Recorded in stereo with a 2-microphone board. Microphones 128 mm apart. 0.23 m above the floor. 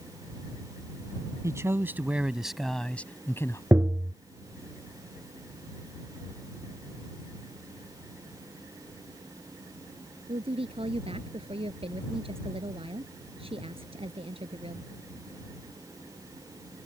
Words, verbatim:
He chose to wear a disguise and can... Will Duty call you back before you have been with me just a little while? She asked as they entered the room.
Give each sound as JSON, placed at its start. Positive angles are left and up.
{"t": 1.4, "sound": "a man speaking", "side_deg": -25}
{"t": 3.7, "sound": "tapping", "side_deg": -20}
{"t": 10.3, "sound": "a woman speaking", "side_deg": -50}